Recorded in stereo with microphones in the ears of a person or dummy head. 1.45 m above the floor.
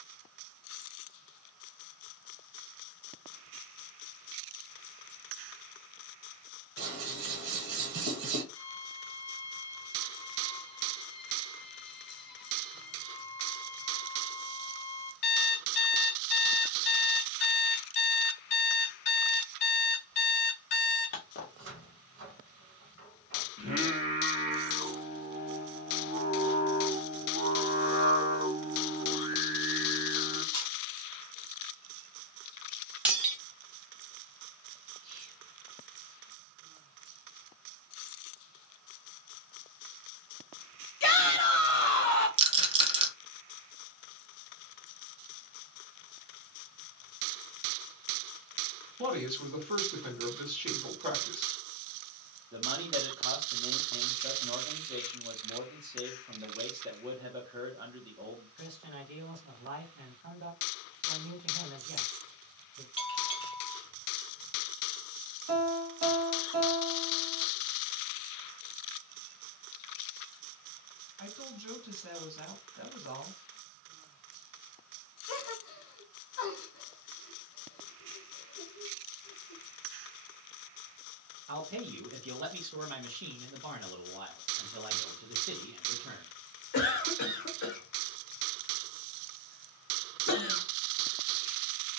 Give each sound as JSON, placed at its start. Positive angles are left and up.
{"t": 6.8, "sound": "scissors", "side_deg": -65, "distance_m": 0.9}
{"t": 8.5, "sound": "a violin", "side_deg": 25, "distance_m": 1.0}
{"t": 15.2, "sound": "an alarm clock", "side_deg": 45, "distance_m": 0.7}
{"t": 21.4, "sound": "a cupboard door", "side_deg": -60, "distance_m": 1.1}
{"t": 23.6, "sound": "singing", "side_deg": -40, "distance_m": 1.2}
{"t": 30.5, "sound": "a camera shutter", "side_deg": 20, "distance_m": 0.9}
{"t": 33.0, "sound": "breaking glass", "side_deg": -5, "distance_m": 0.8}
{"t": 35.0, "sound": "whispering", "side_deg": -60, "distance_m": 0.6}
{"t": 41.0, "sound": "a shout", "side_deg": 60, "distance_m": 0.8}
{"t": 42.4, "sound": "a rattle", "side_deg": -30, "distance_m": 0.7}
{"t": 49.0, "sound": "a man speaking", "side_deg": -30, "distance_m": 1.1}
{"t": 52.5, "sound": "a man speaking", "side_deg": -20, "distance_m": 1.0}
{"t": 58.6, "sound": "a man speaking", "side_deg": -60, "distance_m": 1.2}
{"t": 63.0, "sound": "a bell", "side_deg": 30, "distance_m": 0.8}
{"t": 65.5, "sound": "a piano", "side_deg": -75, "distance_m": 0.9}
{"t": 71.2, "sound": "a woman speaking", "side_deg": -80, "distance_m": 1.4}
{"t": 75.3, "sound": "a gasp", "side_deg": 70, "distance_m": 0.7}
{"t": 81.5, "sound": "a man speaking", "side_deg": -40, "distance_m": 0.7}
{"t": 86.7, "sound": "a cough", "side_deg": 60, "distance_m": 1.0}